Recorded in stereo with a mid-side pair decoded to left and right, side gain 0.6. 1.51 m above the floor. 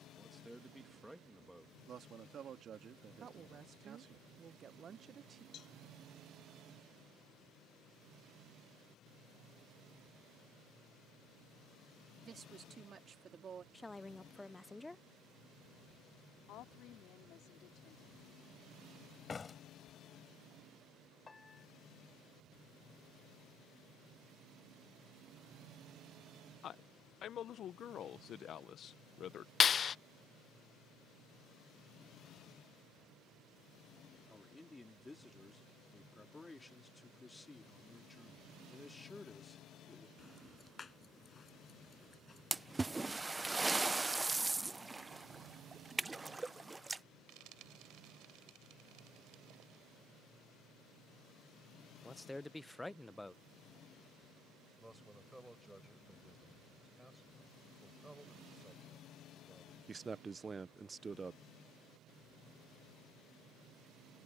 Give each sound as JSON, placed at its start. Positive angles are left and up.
{"t": 0.2, "sound": "a man speaking", "azimuth_deg": -5}
{"t": 1.9, "sound": "a man speaking", "azimuth_deg": -45}
{"t": 3.2, "sound": "a woman speaking", "azimuth_deg": -40}
{"t": 5.5, "sound": "a cowbell", "azimuth_deg": 45}
{"t": 12.2, "sound": "a woman speaking", "azimuth_deg": -35}
{"t": 13.7, "sound": "a woman speaking", "azimuth_deg": 10}
{"t": 16.5, "sound": "a woman speaking", "azimuth_deg": 60}
{"t": 19.3, "sound": "a door slam", "azimuth_deg": 30}
{"t": 21.3, "sound": "a piano", "azimuth_deg": 20}
{"t": 26.6, "sound": "a man speaking", "azimuth_deg": 50}
{"t": 29.6, "sound": "a clap", "azimuth_deg": 40}
{"t": 34.3, "sound": "a man speaking", "azimuth_deg": 15}
{"t": 40.2, "sound": "ticking", "azimuth_deg": 30}
{"t": 42.5, "sound": "a splash", "azimuth_deg": -15}
{"t": 47.3, "sound": "frying", "azimuth_deg": -70}
{"t": 52.0, "sound": "a man speaking", "azimuth_deg": 10}
{"t": 54.8, "sound": "a man speaking", "azimuth_deg": -5}
{"t": 59.9, "sound": "a man speaking", "azimuth_deg": -25}